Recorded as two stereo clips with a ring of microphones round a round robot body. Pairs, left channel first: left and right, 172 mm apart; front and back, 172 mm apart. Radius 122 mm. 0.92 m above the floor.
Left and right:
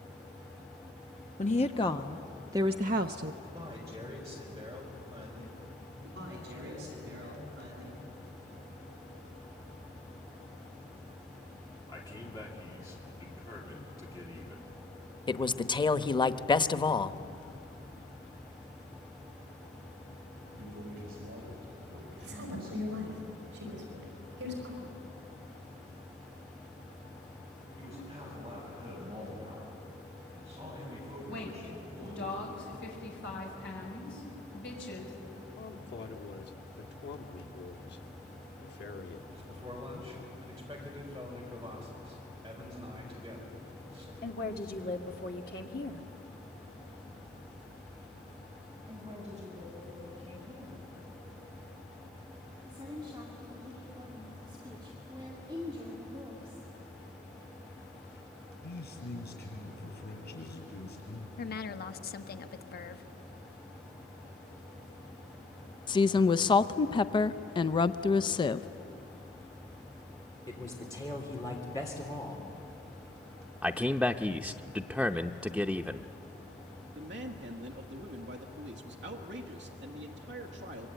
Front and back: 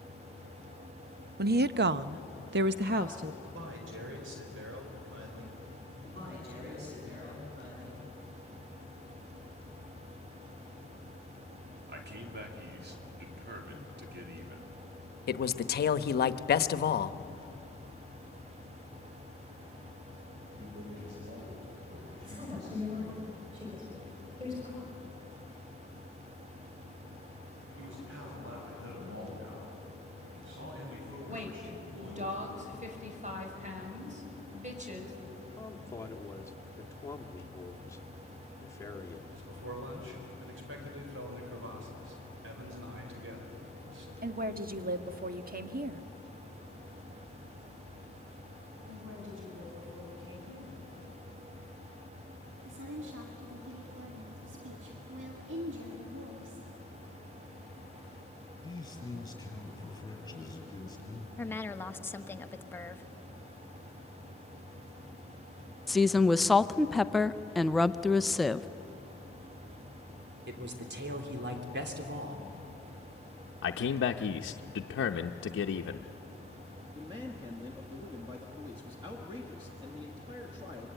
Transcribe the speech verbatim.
When he had gone, there was the house to It was the tale he liked best of all. Wait, dogs fifty-five pounds, bitches. Tom thought it was the Twombly boys, nefarious. Before lunch, expected to film the Colossus, Evans and I together. And where did you live before you came here? And where did you live before you came here? Sunshine speech will injure wolves. These things count for French's wisdom. Her manor lost something of its verve. Season with salt and pepper and rubbed through a sieve. It was the tale he liked best of all. I came back east, determined to get even. The manhandling of the women by the police was outrageous, and the entire trial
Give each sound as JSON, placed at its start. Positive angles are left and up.
{"t": 1.4, "sound": "a woman speaking", "azimuth_deg": 150, "distance_m": 0.9}
{"t": 3.4, "sound": "a man speaking", "azimuth_deg": -165, "distance_m": 4.5}
{"t": 6.0, "sound": "a man speaking", "azimuth_deg": -130, "distance_m": 7.0}
{"t": 11.9, "sound": "a man speaking", "azimuth_deg": 165, "distance_m": 2.5}
{"t": 15.3, "sound": "a man speaking", "azimuth_deg": 25, "distance_m": 1.0}
{"t": 20.5, "sound": "a man speaking", "azimuth_deg": -130, "distance_m": 4.5}
{"t": 22.2, "sound": "a woman speaking", "azimuth_deg": -110, "distance_m": 5.0}
{"t": 27.8, "sound": "a man speaking", "azimuth_deg": -165, "distance_m": 6.5}
{"t": 31.3, "sound": "a woman speaking", "azimuth_deg": 135, "distance_m": 5.5}
{"t": 35.6, "sound": "a man speaking", "azimuth_deg": 75, "distance_m": 2.0}
{"t": 39.3, "sound": "a man speaking", "azimuth_deg": -165, "distance_m": 4.5}
{"t": 44.2, "sound": "a woman speaking", "azimuth_deg": 145, "distance_m": 1.4}
{"t": 48.9, "sound": "a woman speaking", "azimuth_deg": -160, "distance_m": 6.5}
{"t": 52.6, "sound": "a woman speaking", "azimuth_deg": -165, "distance_m": 2.0}
{"t": 58.6, "sound": "a man speaking", "azimuth_deg": 70, "distance_m": 7.0}
{"t": 61.4, "sound": "a woman speaking", "azimuth_deg": 75, "distance_m": 1.3}
{"t": 65.9, "sound": "a woman speaking", "azimuth_deg": 90, "distance_m": 0.6}
{"t": 70.5, "sound": "a man speaking", "azimuth_deg": 165, "distance_m": 3.0}
{"t": 73.6, "sound": "a man speaking", "azimuth_deg": -5, "distance_m": 0.7}
{"t": 76.9, "sound": "a man speaking", "azimuth_deg": -110, "distance_m": 1.4}